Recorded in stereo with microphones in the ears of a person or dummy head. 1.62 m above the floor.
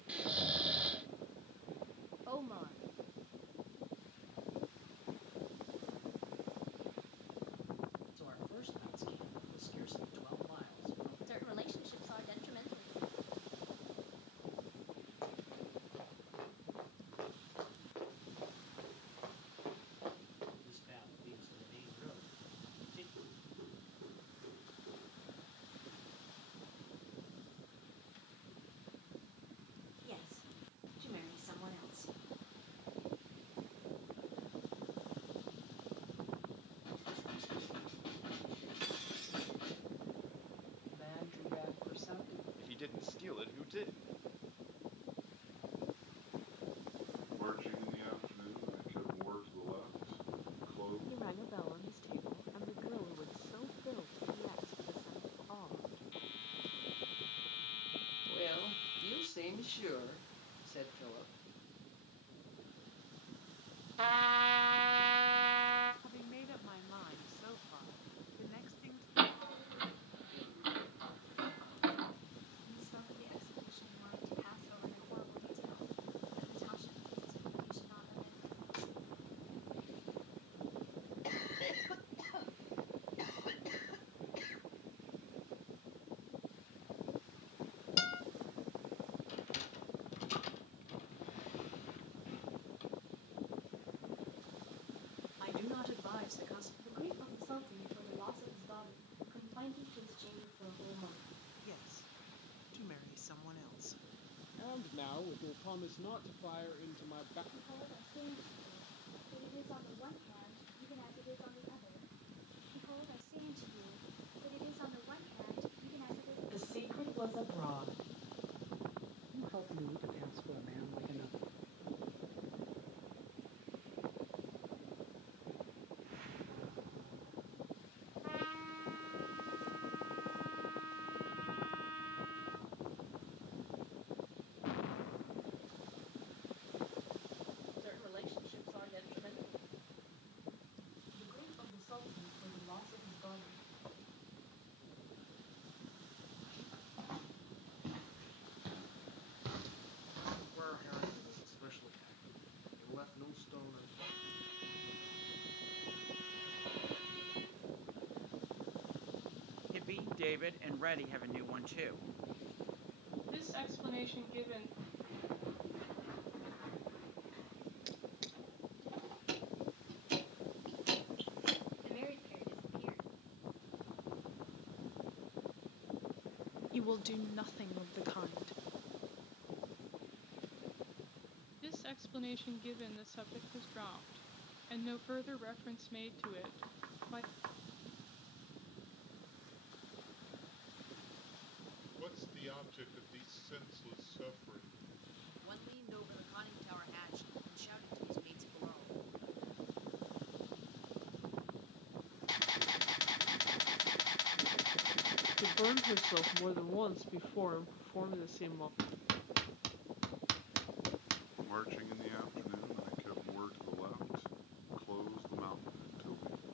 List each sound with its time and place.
0.1 s snoring: 5° right (ahead or behind), 1.0 m
2.3 s a woman speaking: 20° right (ahead or behind), 0.9 m
8.2 s a man speaking: 75° left (ahead or behind), 3 m
11.3 s a woman speaking: 75° left (ahead or behind), 1.9 m
15.2 s running footsteps: 15° left (ahead or behind), 5 m; by 20.5 s 30° right (ahead or behind), 7.5 m
20.6 s a man speaking: 10° right (ahead or behind), 6 m
23.1 s a whoosh: 80° right, 3.5 m
30.0 s a woman speaking: 25° right (ahead or behind), 4.5 m
36.9 s dishes clattering: 25° left (ahead or behind), 4.5 m
38.8 s cutlery clinking: 35° right (ahead or behind), 4.5 m
40.9 s a woman speaking: 10° left (ahead or behind), 5 m
42.6 s a man speaking: centre (ahead or behind), 1.0 m
47.4 s a man speaking: 40° right (ahead or behind), 4.5 m
51.1 s a woman speaking: 20° left (ahead or behind), 0.5 m
56.1 s a buzzer: 60° left (ahead or behind), 0.8 m
58.3 s a woman speaking: 35° left (ahead or behind), 2.5 m
64.0 s a trumpet: 30° right (ahead or behind), 0.9 m
66.0 s a woman speaking: 60° left (ahead or behind), 1.1 m
69.2 s a door slam: 70° right (ahead or behind), 2 m
72.6 s a woman speaking: 75° left (ahead or behind), 3.5 m
78.7 s a drawer: 70° left (ahead or behind), 2.5 m
81.2 s a cough: 45° left (ahead or behind), 0.8 m
88.0 s a guitar: 75° left (ahead or behind), 1.0 m
89.3 s a sliding door: 40° left (ahead or behind), 0.7 m
95.4 s a woman speaking: 60° right (ahead or behind), 2.5 m
96.8 s a woman speaking: 20° right (ahead or behind), 4 m
101.6 s a woman speaking: 75° left (ahead or behind), 0.8 m
104.6 s a man speaking: 45° left (ahead or behind), 0.6 m
107.5 s a woman speaking: 20° left (ahead or behind), 3.5 m
112.7 s a woman speaking: 85° right, 3 m
116.5 s a woman speaking: 5° right (ahead or behind), 6.5 m
119.3 s a man speaking: 50° right (ahead or behind), 0.7 m
126.0 s a whoosh: 45° right (ahead or behind), 1.5 m
128.2 s a trumpet: 5° right (ahead or behind), 4 m
134.7 s an explosion: 70° left (ahead or behind), 0.5 m
137.8 s a woman speaking: 20° right (ahead or behind), 7 m
141.1 s a woman speaking: 15° left (ahead or behind), 8 m
143.7 s footsteps: 5° left (ahead or behind), 5.5 m; by 151.4 s 50° right (ahead or behind), 4 m
150.5 s a man speaking: 70° left (ahead or behind), 2.5 m
154.0 s a violin: 30° right (ahead or behind), 7.5 m
159.7 s a woman speaking: 45° right (ahead or behind), 0.5 m
163.3 s a woman speaking: 15° right (ahead or behind), 5 m
164.8 s footsteps: 20° right (ahead or behind), 6.5 m; by 167.5 s 5° left (ahead or behind), 6 m
167.9 s a drawer: 20° right (ahead or behind), 1.9 m
169.3 s ticking: 50° right (ahead or behind), 2.5 m
171.8 s a woman speaking: 35° right (ahead or behind), 3.5 m
176.7 s a woman speaking: 55° left (ahead or behind), 0.7 m
181.6 s a woman speaking: 5° left (ahead or behind), 0.5 m
186.2 s knocking: 70° right (ahead or behind), 1.0 m
192.0 s a man speaking: 5° right (ahead or behind), 2.5 m
195.4 s a woman speaking: 85° right, 1.3 m
202.3 s a camera shutter: 25° left (ahead or behind), 1.1 m
205.4 s a woman speaking: 30° left (ahead or behind), 0.7 m
208.8 s hammering: 55° right (ahead or behind), 1.6 m
211.5 s a man speaking: 60° left (ahead or behind), 0.7 m